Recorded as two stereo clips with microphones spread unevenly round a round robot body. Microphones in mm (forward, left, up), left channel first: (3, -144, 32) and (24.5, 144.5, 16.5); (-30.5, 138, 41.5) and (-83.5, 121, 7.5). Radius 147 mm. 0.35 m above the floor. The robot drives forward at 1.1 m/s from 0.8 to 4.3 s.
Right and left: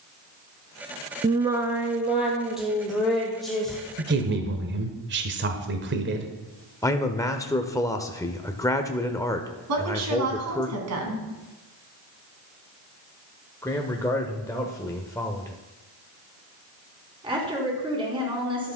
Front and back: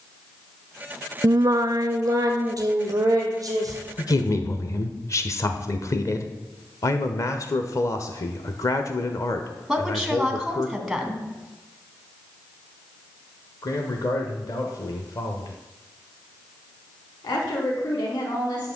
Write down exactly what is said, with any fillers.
My London Bridge. Forgive me, William, she softly pleaded. I am a master of philosophy, a graduate in art. What would Sherlock Holmes have done? Graham regarded him doubtfully and followed. After recruiting and all necessary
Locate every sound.
1.2 s singing: 160° left, 0.6 m; by 3.8 s 175° left, 3.5 m
4.0 s a woman speaking: 50° left, 1.1 m; by 6.3 s 75° left, 1.0 m
6.8 s a man speaking: 20° right, 0.8 m
9.7 s a woman speaking: 120° left, 3 m
13.6 s a man speaking: 20° right, 1.0 m
17.2 s a woman speaking: 15° left, 4 m